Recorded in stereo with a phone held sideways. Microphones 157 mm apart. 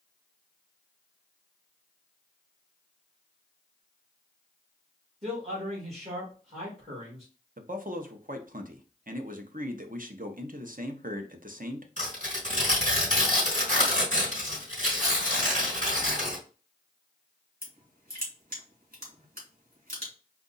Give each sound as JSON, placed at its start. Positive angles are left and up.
{"t": 5.2, "sound": "a man speaking", "side_deg": -45, "distance_m": 2.5}
{"t": 7.6, "sound": "a man speaking", "side_deg": -65, "distance_m": 0.8}
{"t": 12.0, "sound": "tearing paper", "side_deg": -55, "distance_m": 3.5}
{"t": 17.6, "sound": "crushing", "side_deg": -70, "distance_m": 2.5}